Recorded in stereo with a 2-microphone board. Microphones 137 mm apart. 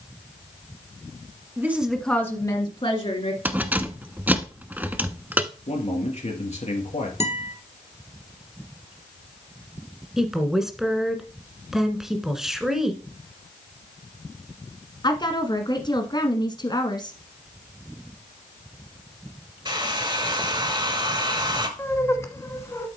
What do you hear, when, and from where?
1.6 s a woman speaking: 20° right (ahead or behind), 1.4 m; by 3.4 s 50° left (ahead or behind), 2 m
3.5 s keys jangling: 15° right (ahead or behind), 0.8 m
5.7 s a man speaking: 55° left (ahead or behind), 3 m
7.2 s a guitar: 50° left (ahead or behind), 1.5 m
10.2 s a woman speaking: 5° right (ahead or behind), 1.3 m
15.0 s a woman speaking: 30° left (ahead or behind), 1.2 m
19.6 s a hair dryer: 35° right (ahead or behind), 1.3 m
21.8 s laughter: 20° left (ahead or behind), 1.2 m